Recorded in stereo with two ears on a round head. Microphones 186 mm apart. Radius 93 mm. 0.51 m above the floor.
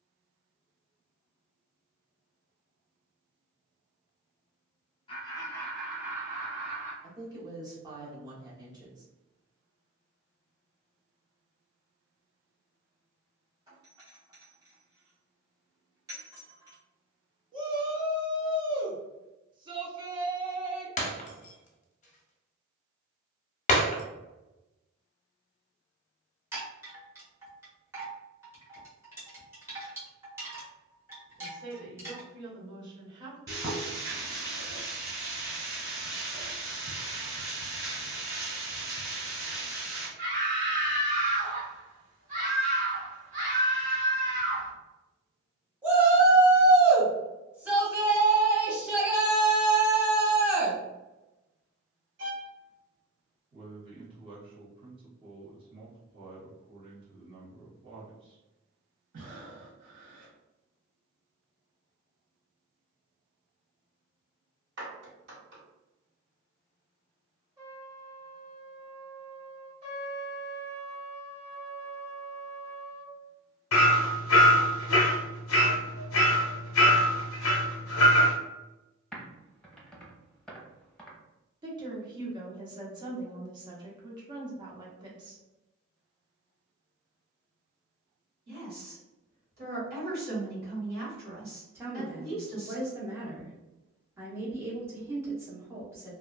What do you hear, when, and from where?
5.1 s laughter: 25° left (ahead or behind), 0.8 m; by 6.9 s 35° right (ahead or behind), 0.9 m
7.0 s a woman speaking: 20° right (ahead or behind), 0.9 m
13.7 s a doorbell: 20° right (ahead or behind), 1.2 m
17.5 s a shout: 25° right (ahead or behind), 0.7 m
21.0 s breaking glass: 35° left (ahead or behind), 0.6 m
26.5 s a chime: 10° right (ahead or behind), 1.2 m
31.4 s a woman speaking: 25° right (ahead or behind), 1.3 m
33.5 s frying: 15° right (ahead or behind), 1.4 m
40.2 s a scream: 40° right (ahead or behind), 1.6 m
45.8 s a shout: 5° right (ahead or behind), 1.2 m
52.2 s a violin: 65° right (ahead or behind), 1.5 m
53.5 s a man speaking: 25° right (ahead or behind), 1.0 m
59.1 s breathing: 65° right (ahead or behind), 0.8 m
64.8 s a clap: 60° right (ahead or behind), 1.8 m
67.6 s a trumpet: 20° right (ahead or behind), 1.0 m
69.8 s a trumpet: 35° right (ahead or behind), 1.5 m
73.7 s hammering: 75° left (ahead or behind), 0.7 m
79.1 s typing on a keyboard: 5° left (ahead or behind), 0.7 m
81.6 s a woman speaking: 20° right (ahead or behind), 0.7 m
88.5 s a woman speaking: 50° right (ahead or behind), 1.7 m
91.8 s a woman speaking: 15° right (ahead or behind), 0.9 m